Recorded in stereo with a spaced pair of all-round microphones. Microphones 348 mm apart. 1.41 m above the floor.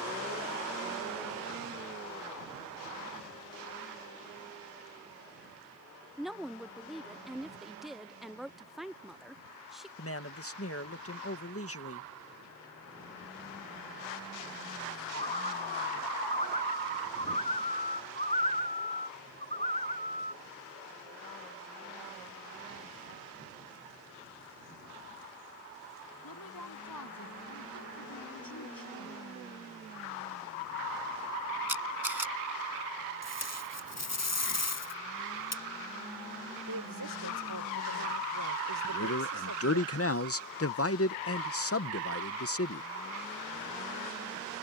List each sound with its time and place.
6.2 s a woman speaking: centre (ahead or behind)
10.0 s a man speaking: 40° left (ahead or behind)
15.1 s a bird: 20° left (ahead or behind)
26.2 s a woman speaking: 75° left (ahead or behind)
31.7 s a camera shutter: 60° right (ahead or behind)
33.2 s tape being pulled: 45° left (ahead or behind)
36.6 s a woman speaking: 75° right (ahead or behind)
38.8 s a man speaking: 40° left (ahead or behind)